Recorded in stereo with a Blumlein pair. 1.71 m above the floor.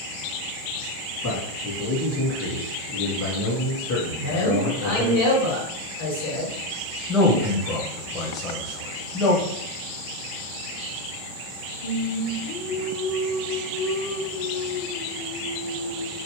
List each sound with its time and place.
1.2 s a man speaking: 30° left, 1.7 m
4.2 s a man speaking: 55° left, 2 m
7.1 s a man speaking: 30° left, 1.3 m
11.8 s singing: 50° left, 1.7 m